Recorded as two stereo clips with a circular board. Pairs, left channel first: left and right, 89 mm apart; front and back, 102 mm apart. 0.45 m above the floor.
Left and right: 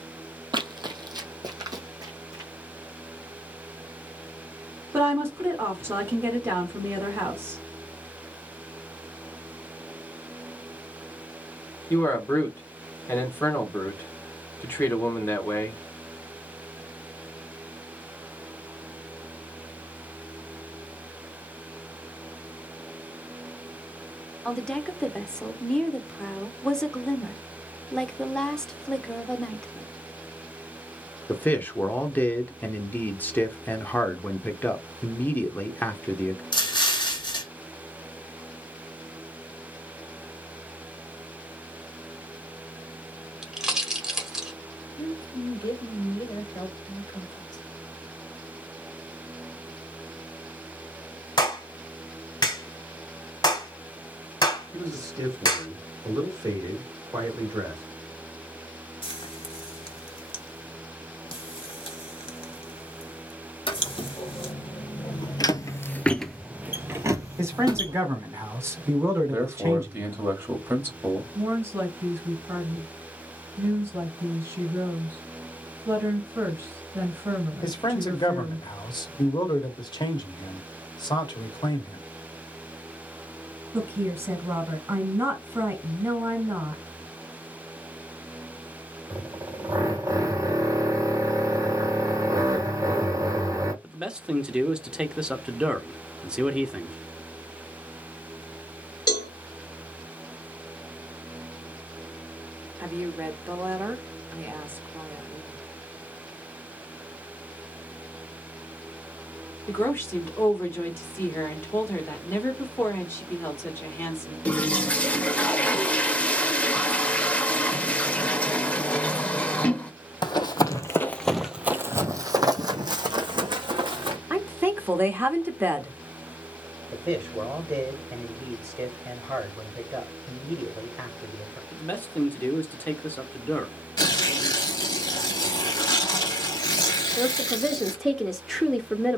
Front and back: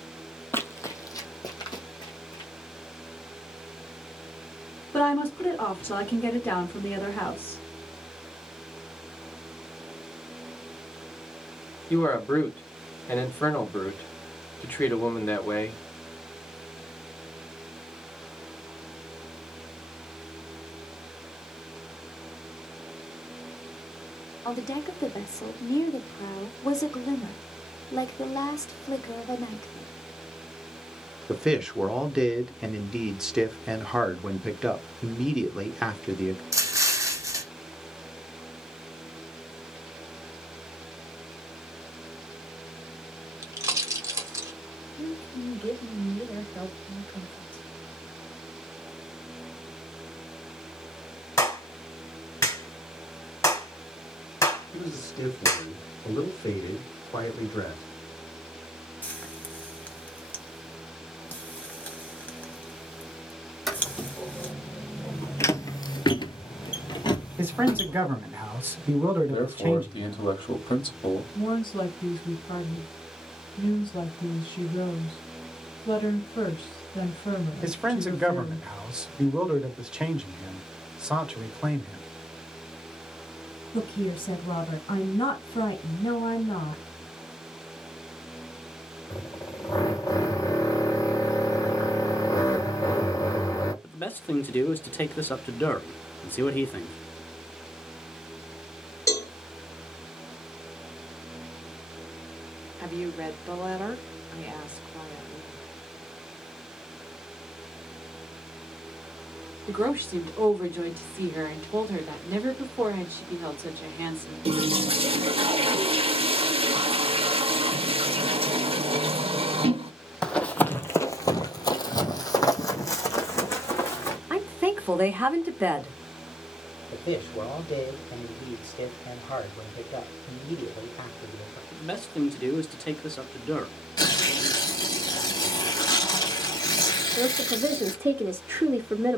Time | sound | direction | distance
0.5 | running footsteps | 65° right | 0.8 m
4.9 | a woman speaking | 55° right | 1.1 m
11.9 | a man speaking | 55° left | 1.2 m
24.4 | a woman speaking | 15° left | 0.8 m
31.3 | a man speaking | 110° left | 0.8 m
36.5 | an explosion | 120° left | 1.3 m
43.4 | a pop | 170° right | 1.3 m
45.0 | a woman speaking | 70° left | 1.7 m
51.4 | a clap | 55° left | 1.9 m
54.7 | a man speaking | 40° right | 2 m
59.0 | frying | 75° left | 1.1 m
63.7 | footsteps | 90° left | 1.4 m
67.4 | a man speaking | 120° right | 1.5 m
69.3 | a man speaking | 25° right | 1.9 m
71.3 | a woman speaking | 25° right | 2.5 m
77.6 | a man speaking | 100° left | 1.2 m
83.7 | a woman speaking | 30° right | 2.5 m
89.1 | a drill | 50° right | 2 m
93.8 | a man speaking | 30° right | 0.7 m
99.1 | a cowbell | 55° left | 1.7 m
102.8 | a woman speaking | 120° right | 0.8 m
109.7 | a woman speaking | 130° left | 1.6 m
114.5 | a toilet flushing | 165° left | 0.5 m
120.2 | running footsteps | 80° left | 0.7 m
124.3 | a woman speaking | 125° right | 0.8 m
126.9 | a man speaking | 30° right | 2.5 m
131.7 | a man speaking | 75° left | 1.0 m
134.0 | tearing paper | 50° left | 1.2 m
137.2 | a woman speaking | 175° right | 0.7 m